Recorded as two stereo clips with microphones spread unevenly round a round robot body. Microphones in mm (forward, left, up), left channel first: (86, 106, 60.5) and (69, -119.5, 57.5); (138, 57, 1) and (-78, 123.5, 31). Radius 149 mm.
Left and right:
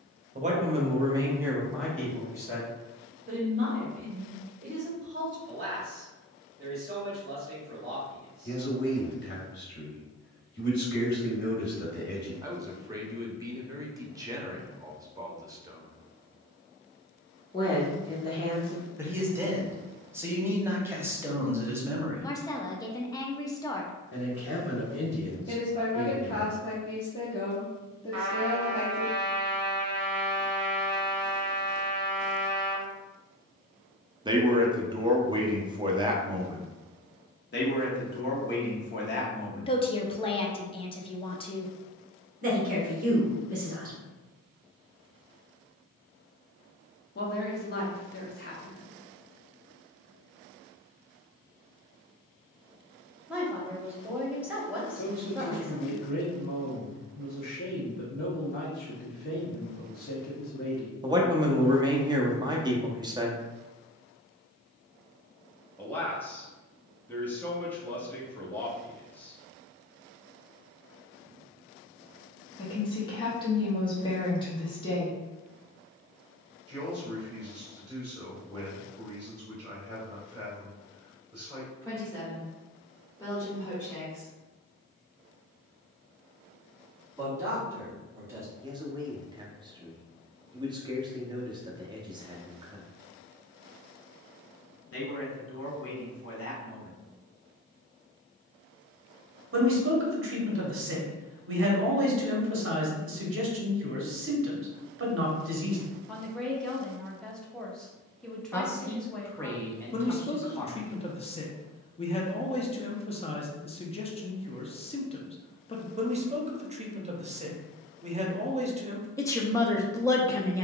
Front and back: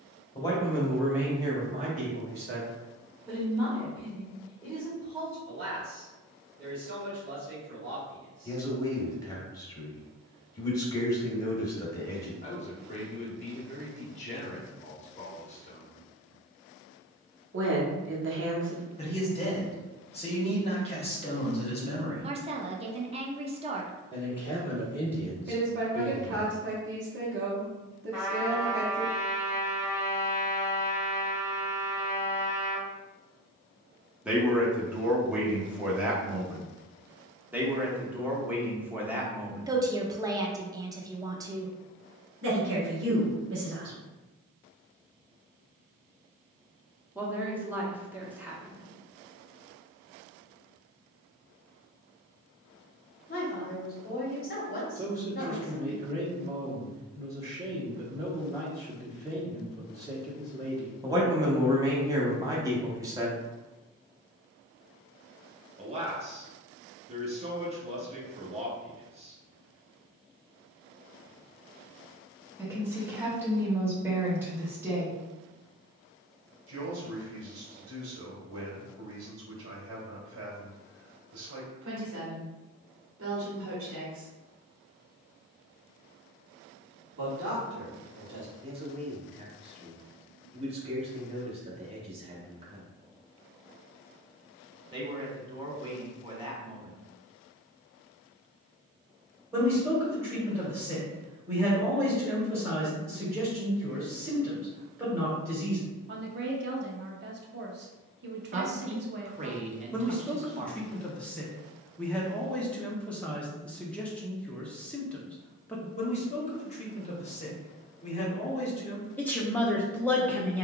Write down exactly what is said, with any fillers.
The white woman will remain here with my people, he said. But in my opinion, it is impossible. Alas, there is so much lusting for He loftiness. has a weight of tapestry. You would scarcely notice that the edge of I was afraid he would be a very degenerate amongst all this stone. When, in the hands of But he is dead, so you need not cast stones at his memory. Marcella gave an angry start. An encampment of Indians It is by rugged being paths by beasts they go, that scale the heights of They were at the door waiting for that moment. They were at the door waiting for that moment. Go to your play acting aunt if you want to. Then he cared for you, Missus Autumn. While there is life, there is happiness. My father was a boy himself once. Those who wish to make great moan, it was a shame that noble knights should defame him for the sake of his lady. The white woman will remain here with my people, he said. Alas, there is so much lusting for loftiness. I can see Captain Nemo's bearing to this day. She also refuses to do so when, for reasons which I have not fathomed, the sight... twenty-seven. Belgian poached eggs. But doctor, protested, he has a way of tapestry. You would scarcely notice that the edges had been cut. They were at the door waiting for that moment. When we spoke of the treatment of the sick, we had always to emphasize that the suggestion cures symptoms, but not diseases. On the grey gelding, our best horse, he would try Thus to push his way prayed and When we spoke of heart. the treatment of the sick, we had always to emphasize that the suggestion cures symptoms, but when we spoke of the treatment of the sick, we had always to emphasize... It's your mother's blood coming out.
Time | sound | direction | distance
0.3 | a man speaking | 65° right | 1.0 m
3.3 | a woman speaking | 115° right | 1.4 m
5.5 | a man speaking | 135° right | 1.8 m
8.4 | a man speaking | 55° left | 1.7 m
12.4 | a man speaking | 30° right | 0.9 m
17.5 | a woman speaking | 150° left | 1.0 m
19.0 | a man speaking | 25° right | 1.3 m
22.2 | a woman speaking | 130° left | 0.6 m
24.1 | a man speaking | 60° left | 1.5 m
25.5 | a woman speaking | 145° left | 1.0 m
28.1 | a trumpet | 110° right | 1.0 m
34.2 | a man speaking | 100° right | 0.7 m
37.5 | a man speaking | 75° left | 1.3 m
39.7 | a woman speaking | 95° left | 0.7 m
42.4 | a woman speaking | 145° right | 1.6 m
47.1 | a woman speaking | 75° left | 1.1 m
53.3 | a woman speaking | 10° right | 1.1 m
55.0 | a man speaking | 85° left | 1.2 m
61.0 | a man speaking | 125° right | 0.7 m
65.8 | a man speaking | 155° left | 1.0 m
72.6 | a woman speaking | 80° left | 1.0 m
76.7 | a man speaking | 165° right | 2.0 m
81.8 | a woman speaking | 165° left | 1.3 m
87.2 | a man speaking | 170° right | 1.5 m
88.6 | a man speaking | 145° right | 0.8 m
94.9 | a man speaking | 90° left | 1.5 m
99.5 | a man speaking | 115° right | 1.2 m
106.1 | a woman speaking | 170° left | 0.7 m
108.5 | a man speaking | 150° left | 0.8 m
109.9 | a man speaking | 50° left | 0.8 m
116.0 | a man speaking | 50° right | 0.9 m
119.2 | a woman speaking | 30° left | 0.7 m